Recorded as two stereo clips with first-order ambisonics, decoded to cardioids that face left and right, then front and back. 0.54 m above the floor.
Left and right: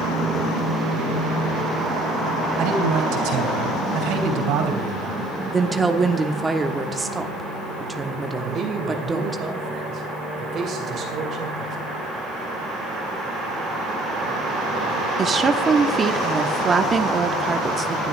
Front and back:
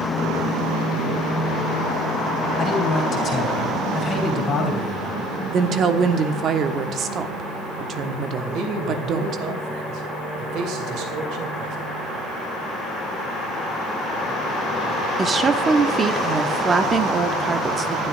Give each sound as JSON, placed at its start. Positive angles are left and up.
{"t": 2.6, "sound": "a man speaking", "azimuth_deg": -65, "distance_m": 3.5}
{"t": 5.5, "sound": "a woman speaking", "azimuth_deg": -165, "distance_m": 0.9}
{"t": 8.4, "sound": "a man speaking", "azimuth_deg": -150, "distance_m": 2.5}
{"t": 15.2, "sound": "a woman speaking", "azimuth_deg": -135, "distance_m": 0.8}